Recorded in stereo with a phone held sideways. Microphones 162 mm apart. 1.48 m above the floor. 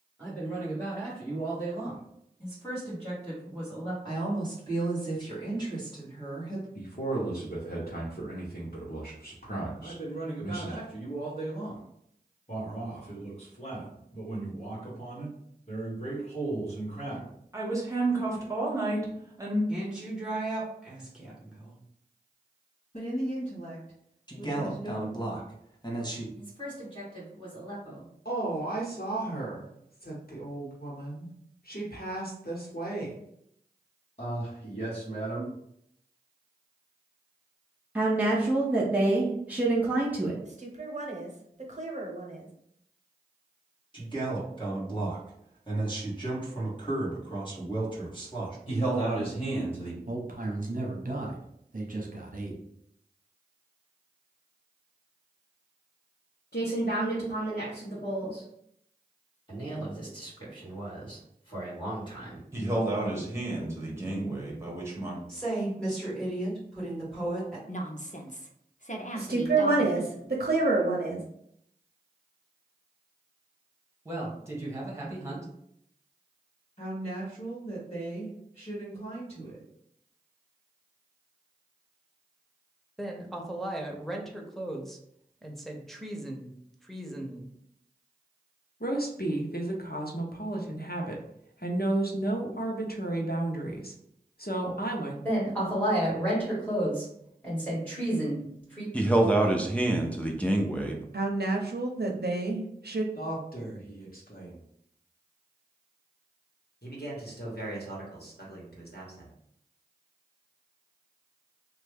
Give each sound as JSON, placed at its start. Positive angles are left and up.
{"t": 0.2, "sound": "a man speaking", "side_deg": 5, "distance_m": 1.8}
{"t": 2.4, "sound": "a woman speaking", "side_deg": 20, "distance_m": 1.6}
{"t": 4.0, "sound": "a woman speaking", "side_deg": 25, "distance_m": 1.7}
{"t": 6.8, "sound": "a man speaking", "side_deg": 65, "distance_m": 0.7}
{"t": 9.8, "sound": "a man speaking", "side_deg": 55, "distance_m": 0.9}
{"t": 12.5, "sound": "a man speaking", "side_deg": 40, "distance_m": 1.4}
{"t": 17.5, "sound": "a woman speaking", "side_deg": -20, "distance_m": 1.0}
{"t": 19.7, "sound": "a woman speaking", "side_deg": -5, "distance_m": 1.1}
{"t": 22.9, "sound": "a woman speaking", "side_deg": 45, "distance_m": 1.7}
{"t": 24.3, "sound": "a man speaking", "side_deg": 25, "distance_m": 0.8}
{"t": 26.4, "sound": "a woman speaking", "side_deg": 30, "distance_m": 1.7}
{"t": 28.2, "sound": "a woman speaking", "side_deg": 70, "distance_m": 0.9}
{"t": 34.2, "sound": "a man speaking", "side_deg": 45, "distance_m": 1.2}
{"t": 38.0, "sound": "a woman speaking", "side_deg": -10, "distance_m": 0.5}
{"t": 40.4, "sound": "a woman speaking", "side_deg": -45, "distance_m": 0.7}
{"t": 43.9, "sound": "a man speaking", "side_deg": 30, "distance_m": 1.4}
{"t": 48.7, "sound": "a man speaking", "side_deg": 35, "distance_m": 1.8}
{"t": 50.1, "sound": "a man speaking", "side_deg": -55, "distance_m": 0.7}
{"t": 56.5, "sound": "a woman speaking", "side_deg": 75, "distance_m": 0.7}
{"t": 59.5, "sound": "a man speaking", "side_deg": 30, "distance_m": 1.7}
{"t": 62.5, "sound": "a man speaking", "side_deg": -15, "distance_m": 1.0}
{"t": 65.3, "sound": "a woman speaking", "side_deg": 5, "distance_m": 1.8}
{"t": 67.7, "sound": "a woman speaking", "side_deg": 50, "distance_m": 0.5}
{"t": 69.2, "sound": "a woman speaking", "side_deg": -65, "distance_m": 0.6}
{"t": 74.0, "sound": "a man speaking", "side_deg": -15, "distance_m": 1.2}
{"t": 76.8, "sound": "a woman speaking", "side_deg": 40, "distance_m": 1.6}
{"t": 83.0, "sound": "a woman speaking", "side_deg": 0, "distance_m": 0.5}
{"t": 88.8, "sound": "a woman speaking", "side_deg": 70, "distance_m": 0.6}
{"t": 95.2, "sound": "a woman speaking", "side_deg": 10, "distance_m": 1.9}
{"t": 98.9, "sound": "a man speaking", "side_deg": 10, "distance_m": 0.5}
{"t": 101.1, "sound": "a woman speaking", "side_deg": -80, "distance_m": 0.6}
{"t": 103.2, "sound": "a man speaking", "side_deg": 65, "distance_m": 0.9}
{"t": 106.8, "sound": "a man speaking", "side_deg": 75, "distance_m": 1.0}